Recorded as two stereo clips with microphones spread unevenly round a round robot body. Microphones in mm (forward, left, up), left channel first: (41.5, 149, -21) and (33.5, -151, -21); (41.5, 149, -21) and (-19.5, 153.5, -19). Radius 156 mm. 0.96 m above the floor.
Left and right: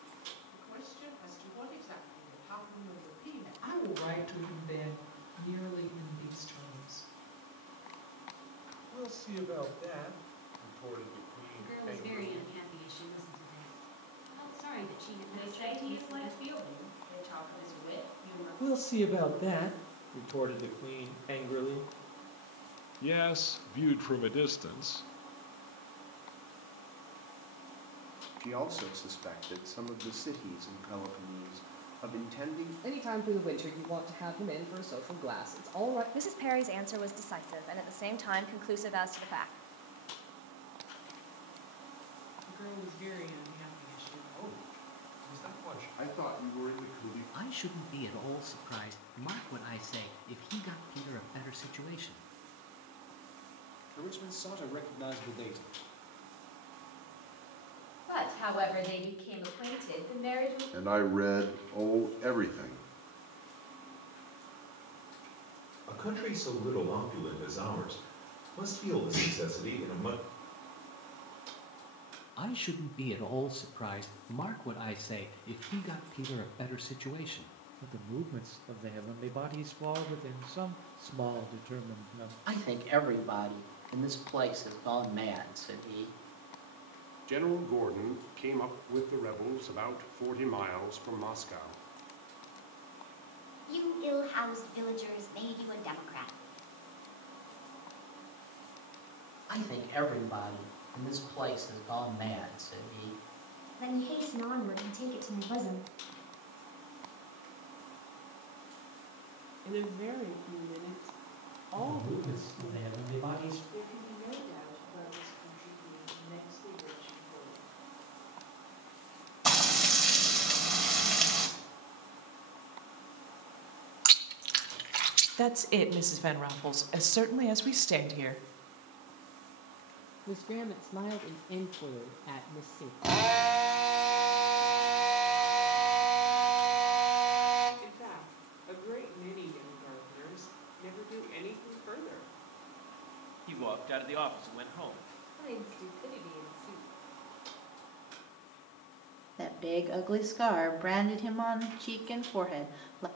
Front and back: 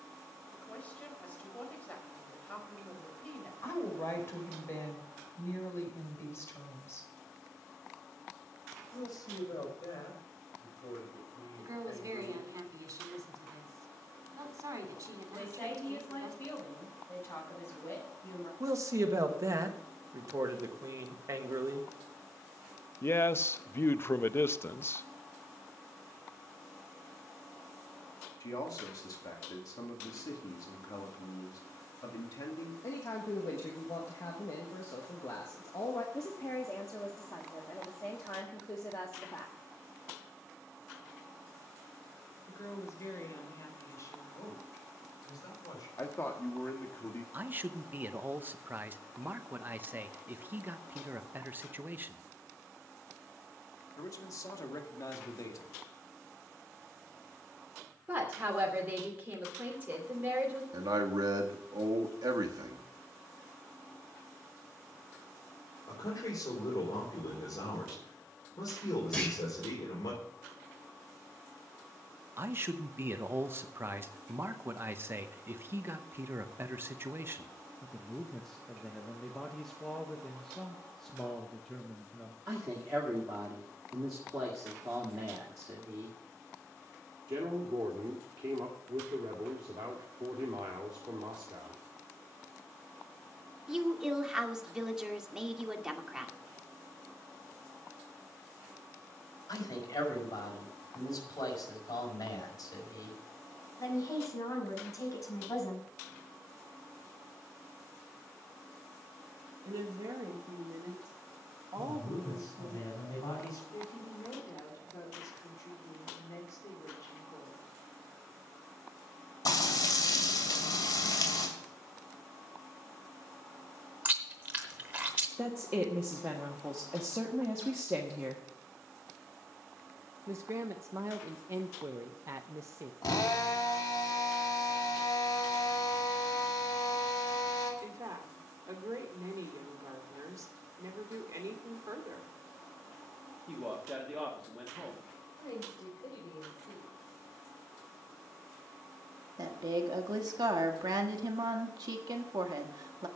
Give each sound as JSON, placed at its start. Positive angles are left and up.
{"t": 0.5, "sound": "a woman speaking", "azimuth_deg": 60, "distance_m": 4.0}
{"t": 3.6, "sound": "a woman speaking", "azimuth_deg": 40, "distance_m": 5.0}
{"t": 8.9, "sound": "a man speaking", "azimuth_deg": 0, "distance_m": 4.5}
{"t": 11.6, "sound": "a woman speaking", "azimuth_deg": 150, "distance_m": 3.0}
{"t": 15.3, "sound": "a woman speaking", "azimuth_deg": 50, "distance_m": 5.5}
{"t": 18.6, "sound": "a man speaking", "azimuth_deg": 155, "distance_m": 1.4}
{"t": 23.0, "sound": "a man speaking", "azimuth_deg": 50, "distance_m": 0.6}
{"t": 28.4, "sound": "a man speaking", "azimuth_deg": -15, "distance_m": 2.0}
{"t": 32.8, "sound": "a man speaking", "azimuth_deg": -15, "distance_m": 1.3}
{"t": 36.1, "sound": "a woman speaking", "azimuth_deg": -80, "distance_m": 1.0}
{"t": 42.5, "sound": "a woman speaking", "azimuth_deg": 35, "distance_m": 3.0}
{"t": 44.3, "sound": "a man speaking", "azimuth_deg": -10, "distance_m": 4.0}
{"t": 46.0, "sound": "a man speaking", "azimuth_deg": 45, "distance_m": 1.4}
{"t": 47.3, "sound": "a man speaking", "azimuth_deg": 125, "distance_m": 0.8}
{"t": 54.0, "sound": "a man speaking", "azimuth_deg": 15, "distance_m": 2.0}
{"t": 58.1, "sound": "a woman speaking", "azimuth_deg": 115, "distance_m": 3.0}
{"t": 60.7, "sound": "a man speaking", "azimuth_deg": -175, "distance_m": 1.4}
{"t": 65.9, "sound": "a man speaking", "azimuth_deg": 5, "distance_m": 4.0}
{"t": 69.1, "sound": "a clunk", "azimuth_deg": 70, "distance_m": 5.0}
{"t": 72.4, "sound": "a man speaking", "azimuth_deg": 155, "distance_m": 0.8}
{"t": 77.8, "sound": "a man speaking", "azimuth_deg": -80, "distance_m": 0.6}
{"t": 82.5, "sound": "a man speaking", "azimuth_deg": -105, "distance_m": 1.6}
{"t": 87.3, "sound": "a man speaking", "azimuth_deg": -125, "distance_m": 1.5}
{"t": 93.7, "sound": "a woman speaking", "azimuth_deg": 95, "distance_m": 2.0}
{"t": 99.5, "sound": "a man speaking", "azimuth_deg": 10, "distance_m": 5.0}
{"t": 103.8, "sound": "a woman speaking", "azimuth_deg": 25, "distance_m": 5.5}
{"t": 109.7, "sound": "a woman speaking", "azimuth_deg": -160, "distance_m": 1.2}
{"t": 111.8, "sound": "a man speaking", "azimuth_deg": -25, "distance_m": 3.0}
{"t": 113.7, "sound": "a woman speaking", "azimuth_deg": 20, "distance_m": 3.5}
{"t": 119.5, "sound": "frying", "azimuth_deg": 0, "distance_m": 2.5}
{"t": 124.0, "sound": "chewing", "azimuth_deg": -140, "distance_m": 0.8}
{"t": 125.4, "sound": "a woman speaking", "azimuth_deg": -105, "distance_m": 1.0}
{"t": 130.3, "sound": "a man speaking", "azimuth_deg": 160, "distance_m": 0.5}
{"t": 133.0, "sound": "a drill", "azimuth_deg": -5, "distance_m": 1.7}
{"t": 137.8, "sound": "a woman speaking", "azimuth_deg": 150, "distance_m": 2.5}
{"t": 143.5, "sound": "a man speaking", "azimuth_deg": -95, "distance_m": 1.4}
{"t": 145.4, "sound": "a woman speaking", "azimuth_deg": 0, "distance_m": 3.0}
{"t": 149.4, "sound": "a woman speaking", "azimuth_deg": 180, "distance_m": 1.4}